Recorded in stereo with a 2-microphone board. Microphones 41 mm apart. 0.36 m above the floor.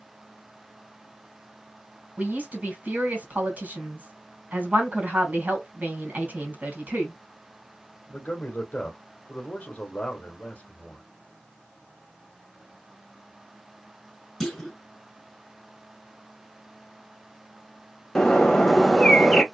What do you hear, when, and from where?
2.2 s a woman speaking: 40° right (ahead or behind), 2.5 m
8.1 s a man speaking: 25° left (ahead or behind), 1.5 m
14.4 s a clunk: 10° left (ahead or behind), 1.7 m
18.1 s a bird: 15° left (ahead or behind), 0.9 m